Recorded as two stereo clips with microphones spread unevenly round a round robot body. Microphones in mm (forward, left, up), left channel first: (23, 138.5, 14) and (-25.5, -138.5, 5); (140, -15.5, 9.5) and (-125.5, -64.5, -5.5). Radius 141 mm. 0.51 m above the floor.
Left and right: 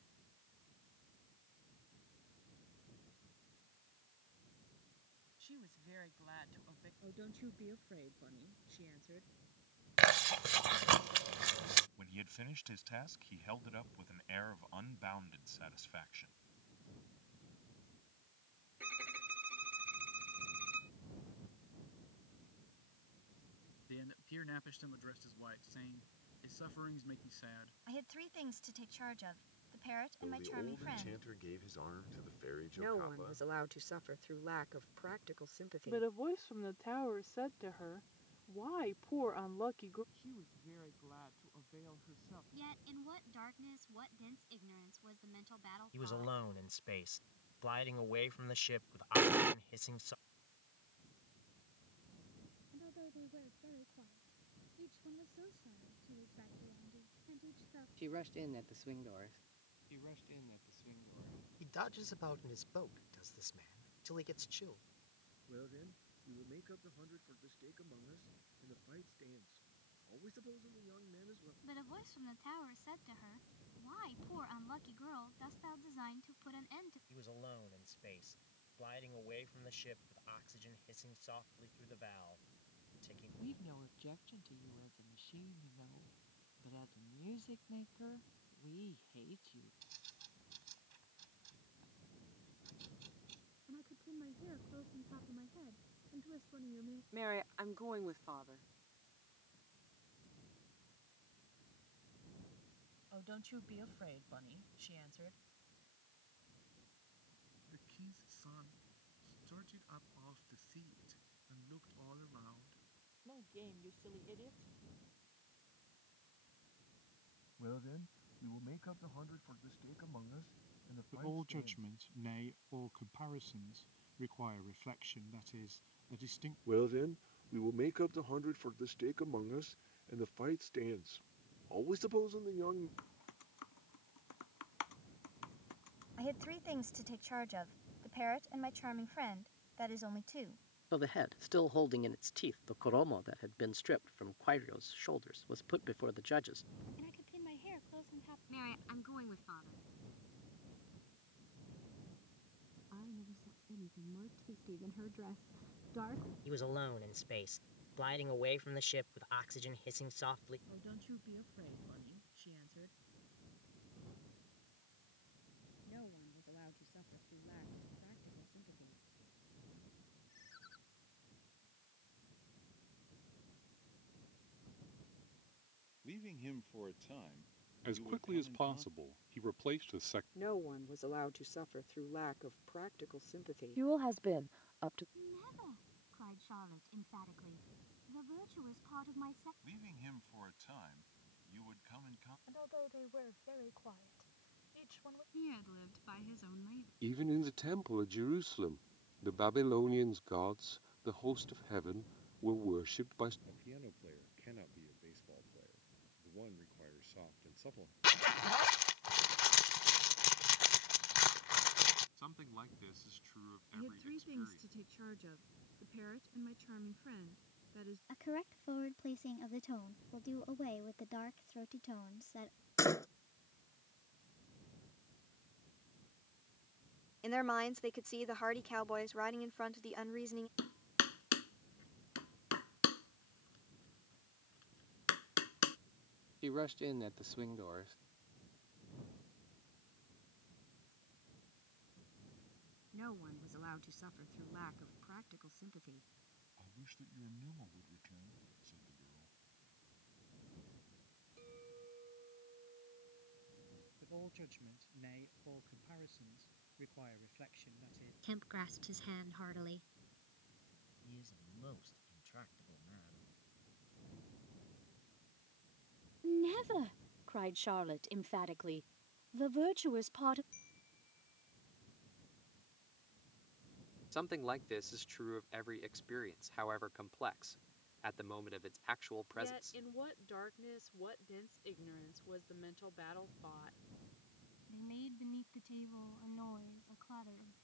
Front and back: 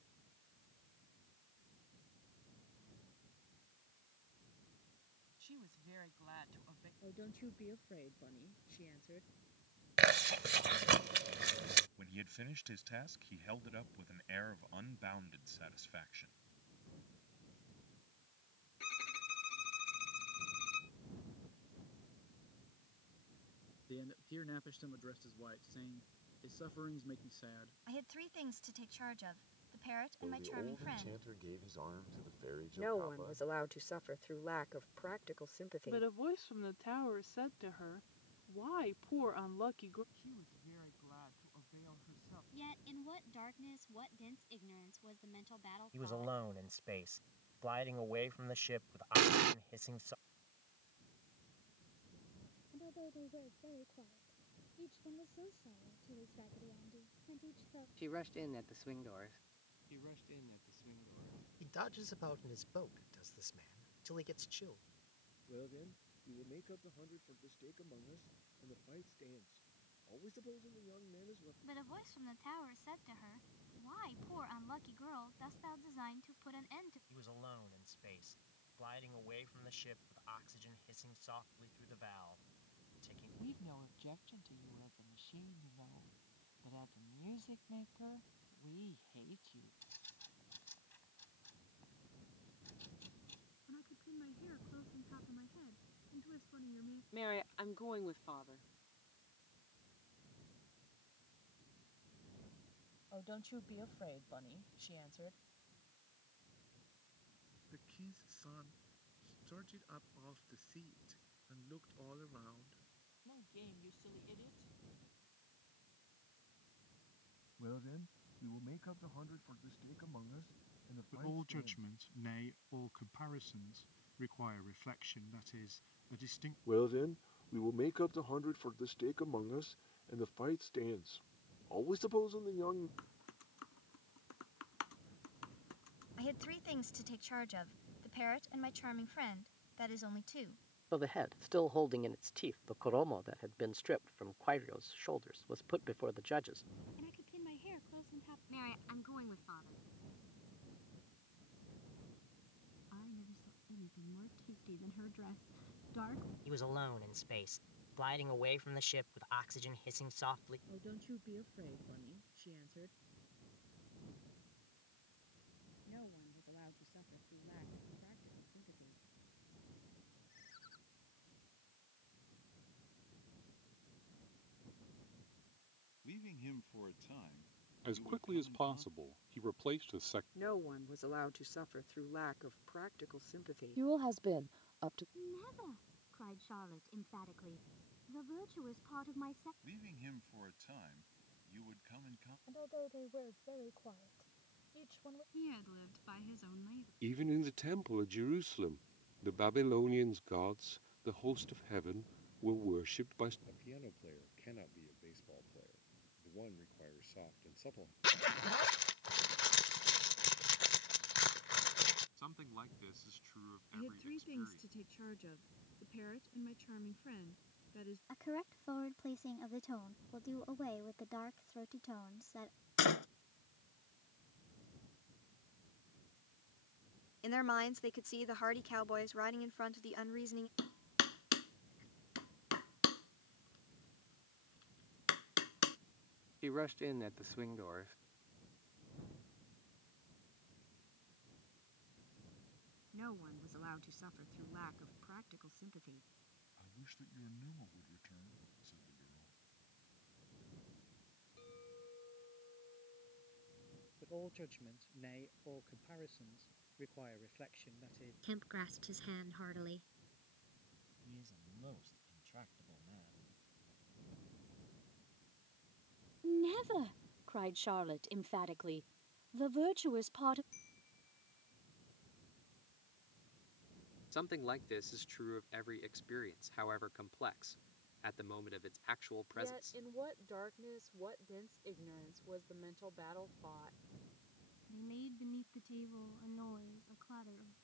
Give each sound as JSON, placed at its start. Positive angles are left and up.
{"t": 5.4, "sound": "a woman speaking", "azimuth_deg": -145}
{"t": 7.0, "sound": "a woman speaking", "azimuth_deg": -50}
{"t": 10.0, "sound": "chewing", "azimuth_deg": -115}
{"t": 12.0, "sound": "a man speaking", "azimuth_deg": -120}
{"t": 18.8, "sound": "a violin", "azimuth_deg": -15}
{"t": 23.9, "sound": "a man speaking", "azimuth_deg": 85}
{"t": 27.9, "sound": "a woman speaking", "azimuth_deg": -140}
{"t": 30.2, "sound": "a man speaking", "azimuth_deg": 120}
{"t": 32.8, "sound": "a woman speaking", "azimuth_deg": -75}
{"t": 35.9, "sound": "a woman speaking", "azimuth_deg": 0}
{"t": 40.1, "sound": "a woman speaking", "azimuth_deg": -10}
{"t": 42.5, "sound": "a woman speaking", "azimuth_deg": -55}
{"t": 45.9, "sound": "a man speaking", "azimuth_deg": 110}
{"t": 49.1, "sound": "an explosion", "azimuth_deg": 180}
{"t": 52.7, "sound": "a woman speaking", "azimuth_deg": -60}
{"t": 58.0, "sound": "a man speaking", "azimuth_deg": -80}
{"t": 59.9, "sound": "a man speaking", "azimuth_deg": 50}
{"t": 61.6, "sound": "a man speaking", "azimuth_deg": 55}
{"t": 65.5, "sound": "a man speaking", "azimuth_deg": -55}
{"t": 71.6, "sound": "a woman speaking", "azimuth_deg": 40}
{"t": 77.1, "sound": "a man speaking", "azimuth_deg": 25}
{"t": 83.4, "sound": "a woman speaking", "azimuth_deg": 40}
{"t": 89.8, "sound": "a bird", "azimuth_deg": -70}
{"t": 93.7, "sound": "a woman speaking", "azimuth_deg": -25}
{"t": 97.1, "sound": "a woman speaking", "azimuth_deg": -45}
{"t": 103.1, "sound": "a woman speaking", "azimuth_deg": -65}
{"t": 107.7, "sound": "a man speaking", "azimuth_deg": -85}
{"t": 113.2, "sound": "a woman speaking", "azimuth_deg": -15}
{"t": 117.6, "sound": "a man speaking", "azimuth_deg": 50}
{"t": 121.1, "sound": "a man speaking", "azimuth_deg": -30}
{"t": 126.7, "sound": "a man speaking", "azimuth_deg": -60}
{"t": 133.0, "sound": "typing on a keyboard", "azimuth_deg": 55}
{"t": 136.2, "sound": "a woman speaking", "azimuth_deg": -20}
{"t": 140.9, "sound": "a man speaking", "azimuth_deg": 110}
{"t": 147.0, "sound": "a woman speaking", "azimuth_deg": 50}
{"t": 148.5, "sound": "a woman speaking", "azimuth_deg": 45}
{"t": 152.9, "sound": "a woman speaking", "azimuth_deg": -20}
{"t": 156.4, "sound": "a man speaking", "azimuth_deg": 30}
{"t": 160.7, "sound": "a woman speaking", "azimuth_deg": -110}
{"t": 165.9, "sound": "a woman speaking", "azimuth_deg": 45}
{"t": 170.3, "sound": "a ringtone", "azimuth_deg": 40}
{"t": 176.0, "sound": "a man speaking", "azimuth_deg": -10}
{"t": 177.8, "sound": "a man speaking", "azimuth_deg": -130}
{"t": 180.3, "sound": "a woman speaking", "azimuth_deg": 20}
{"t": 183.8, "sound": "a woman speaking", "azimuth_deg": -165}
{"t": 185.2, "sound": "a woman speaking", "azimuth_deg": -75}
{"t": 189.6, "sound": "a man speaking", "azimuth_deg": -115}
{"t": 192.5, "sound": "a woman speaking", "azimuth_deg": 85}
{"t": 195.3, "sound": "a woman speaking", "azimuth_deg": 50}
{"t": 197.0, "sound": "a man speaking", "azimuth_deg": -155}
{"t": 203.5, "sound": "a man speaking", "azimuth_deg": -45}
{"t": 208.0, "sound": "a zipper", "azimuth_deg": 65}
{"t": 212.2, "sound": "a man speaking", "azimuth_deg": -140}
{"t": 213.7, "sound": "a woman speaking", "azimuth_deg": -45}
{"t": 218.1, "sound": "a woman speaking", "azimuth_deg": 85}
{"t": 222.8, "sound": "a door slam", "azimuth_deg": 0}
{"t": 227.2, "sound": "a woman speaking", "azimuth_deg": -10}
{"t": 230.6, "sound": "hammering", "azimuth_deg": 45}
{"t": 236.4, "sound": "a man speaking", "azimuth_deg": -110}
{"t": 242.9, "sound": "a woman speaking", "azimuth_deg": -140}
{"t": 246.6, "sound": "a man speaking", "azimuth_deg": -40}
{"t": 251.4, "sound": "a clink", "azimuth_deg": -40}
{"t": 254.0, "sound": "a man speaking", "azimuth_deg": -75}
{"t": 258.2, "sound": "a woman speaking", "azimuth_deg": -130}
{"t": 261.0, "sound": "a man speaking", "azimuth_deg": 125}
{"t": 266.2, "sound": "a woman speaking", "azimuth_deg": -135}
{"t": 270.5, "sound": "a chime", "azimuth_deg": 45}
{"t": 274.1, "sound": "a man speaking", "azimuth_deg": -15}
{"t": 279.3, "sound": "a woman speaking", "azimuth_deg": 115}
{"t": 284.7, "sound": "a woman speaking", "azimuth_deg": 55}